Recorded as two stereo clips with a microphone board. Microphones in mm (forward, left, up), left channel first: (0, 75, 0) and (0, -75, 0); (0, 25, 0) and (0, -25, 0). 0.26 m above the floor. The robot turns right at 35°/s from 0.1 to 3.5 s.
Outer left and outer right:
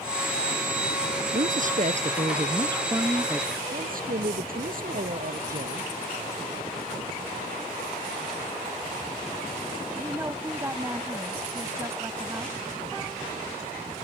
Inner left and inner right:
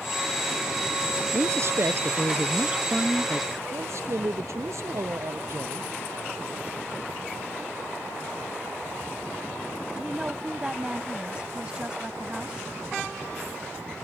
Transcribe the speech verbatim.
Here's a sketch that there is as much fun as possible with the traditional art way. You know who that man is who just left the house?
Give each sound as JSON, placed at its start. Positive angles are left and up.
{"t": 1.3, "sound": "a man speaking", "azimuth_deg": -80}
{"t": 3.7, "sound": "a man speaking", "side_deg": -70}
{"t": 10.0, "sound": "a woman speaking", "side_deg": -20}